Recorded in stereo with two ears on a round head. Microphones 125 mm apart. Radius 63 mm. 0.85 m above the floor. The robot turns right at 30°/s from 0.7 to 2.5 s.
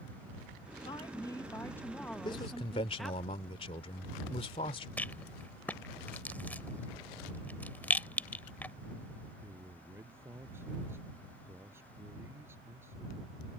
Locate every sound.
0.8 s a woman speaking: 130° left; by 3.2 s straight behind
2.2 s a man speaking: 30° left (ahead or behind); by 4.9 s 40° left (ahead or behind)
5.0 s a rattle: 10° left (ahead or behind)
9.4 s a man speaking: 15° right (ahead or behind)